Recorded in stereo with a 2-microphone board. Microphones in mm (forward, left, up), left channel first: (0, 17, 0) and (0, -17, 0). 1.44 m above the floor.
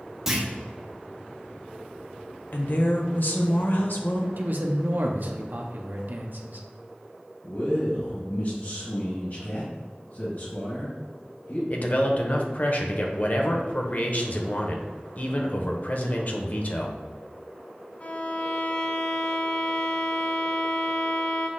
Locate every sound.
0.3 s a clunk: 10° right (ahead or behind), 1.0 m
2.5 s a woman speaking: 65° left (ahead or behind), 0.7 m
4.4 s a man speaking: 60° right (ahead or behind), 0.6 m
7.4 s a man speaking: 75° left (ahead or behind), 1.3 m
11.7 s a man speaking: 50° left (ahead or behind), 0.6 m
18.0 s a violin: 35° left (ahead or behind), 0.5 m